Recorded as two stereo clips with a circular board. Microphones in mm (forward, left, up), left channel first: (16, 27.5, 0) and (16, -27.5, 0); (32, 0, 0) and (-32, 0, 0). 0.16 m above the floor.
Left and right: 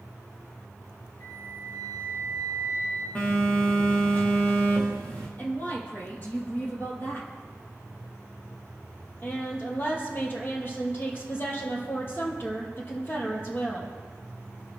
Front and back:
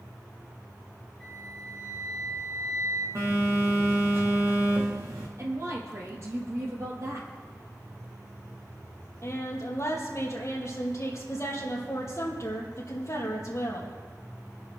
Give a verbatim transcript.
And why, pray, do you grieve about that? And unless Major Anderson takes possession of Fort Sumter, the Confederates will.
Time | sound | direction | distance
1.2 | a flute | 80° left | 4 m
3.1 | a phone buzzing | 150° left | 4.5 m
5.4 | a woman speaking | 145° left | 5 m
9.2 | a woman speaking | 40° left | 4 m